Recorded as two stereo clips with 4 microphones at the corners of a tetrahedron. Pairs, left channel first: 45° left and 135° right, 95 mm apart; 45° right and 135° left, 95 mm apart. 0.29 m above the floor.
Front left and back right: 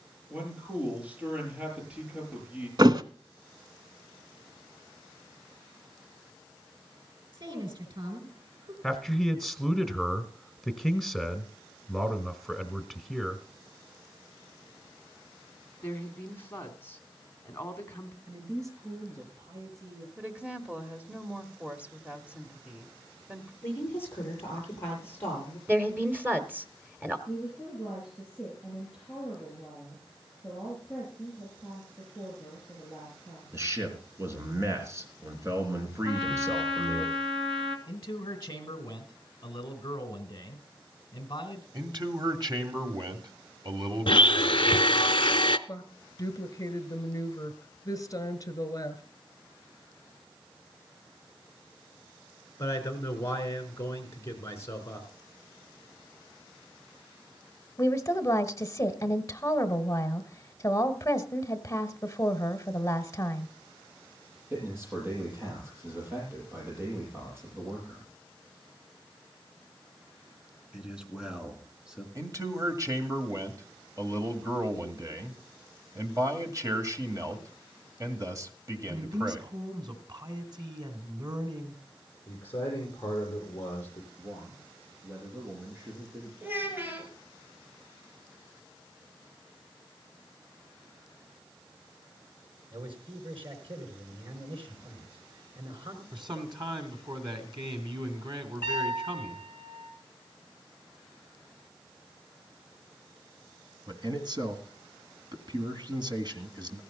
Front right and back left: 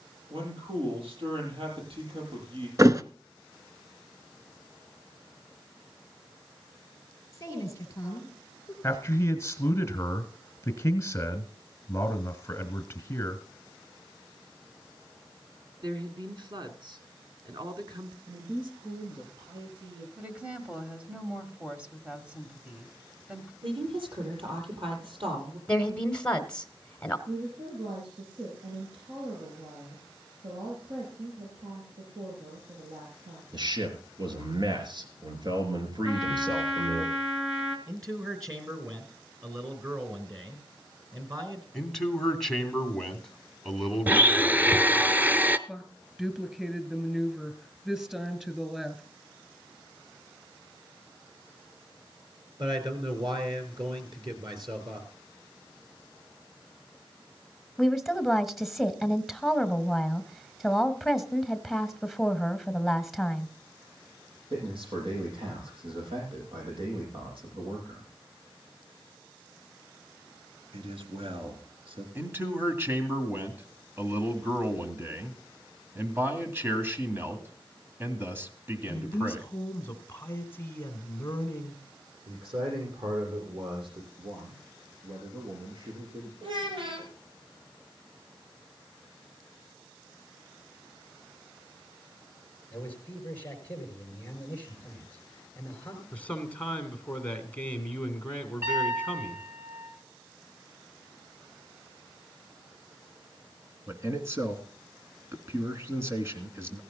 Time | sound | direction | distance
0.3 | a man speaking | 150° left | 9 m
2.8 | a thud | 175° right | 0.8 m
7.3 | a woman speaking | 105° right | 5 m
8.8 | a man speaking | 45° right | 1.2 m
15.8 | a woman speaking | 110° left | 2 m
18.3 | a woman speaking | 165° left | 6.5 m
20.2 | a woman speaking | straight behind | 1.6 m
23.6 | a woman speaking | 110° left | 8.5 m
25.7 | a woman speaking | 100° right | 1.1 m
27.3 | a woman speaking | 145° left | 7 m
33.5 | a man speaking | 165° left | 4 m
36.0 | a trumpet | 140° right | 2.5 m
37.9 | a man speaking | 90° left | 2 m
41.7 | a man speaking | 130° right | 2 m
44.1 | a blender | 65° left | 0.6 m
45.7 | a woman speaking | 55° left | 1.8 m
52.6 | a man speaking | 105° left | 3.5 m
57.8 | a woman speaking | 45° left | 1.1 m
64.5 | a man speaking | 160° left | 8 m
70.7 | a man speaking | 145° left | 3.5 m
72.2 | a man speaking | 170° right | 2 m
78.9 | a woman speaking | 105° right | 1.9 m
82.3 | a man speaking | 110° left | 9 m
84.2 | a man speaking | 160° left | 4.5 m
86.4 | a child speaking | 155° left | 6 m
92.7 | a man speaking | 115° right | 5 m
96.1 | a man speaking | 115° right | 2 m
98.6 | a piano | 160° right | 6.5 m
103.9 | a man speaking | 165° right | 2.5 m